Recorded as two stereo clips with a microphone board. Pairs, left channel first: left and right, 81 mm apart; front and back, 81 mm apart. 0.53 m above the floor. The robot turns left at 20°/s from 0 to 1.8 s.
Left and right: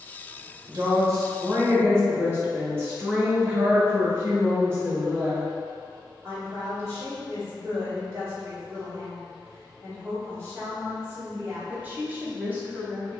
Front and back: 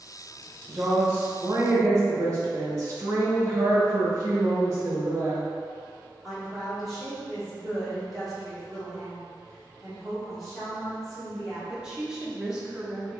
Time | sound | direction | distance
0.7 | a woman speaking | 120° right | 1.0 m
6.2 | a woman speaking | 90° right | 1.6 m
11.7 | a woman speaking | 110° right | 0.6 m